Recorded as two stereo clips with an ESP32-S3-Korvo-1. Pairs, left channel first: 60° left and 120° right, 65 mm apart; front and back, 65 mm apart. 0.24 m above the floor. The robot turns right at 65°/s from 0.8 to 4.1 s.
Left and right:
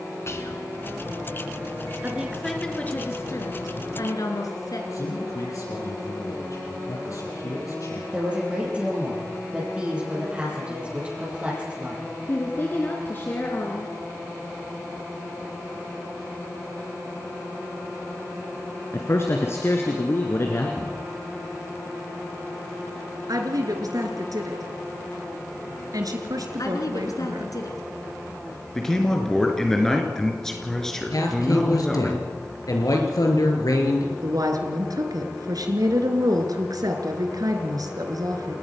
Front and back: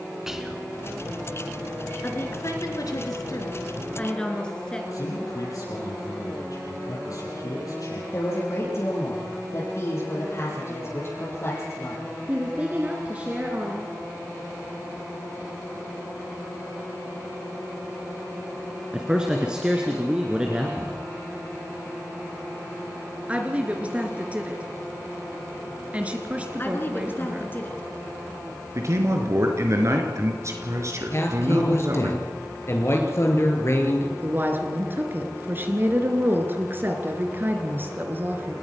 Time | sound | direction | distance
0.3 | whispering | 95° left | 3 m
2.0 | a woman speaking | 60° right | 3.5 m
4.9 | a man speaking | 30° left | 6.5 m
8.1 | a woman speaking | 50° right | 7.5 m
12.3 | a woman speaking | 115° left | 3 m
18.9 | a man speaking | 105° left | 2.5 m
23.3 | a woman speaking | 110° right | 3.5 m
26.6 | a woman speaking | 55° left | 3.5 m
28.8 | a man speaking | 140° left | 4.5 m
31.1 | a man speaking | 45° left | 4.5 m
34.2 | a woman speaking | 125° right | 3 m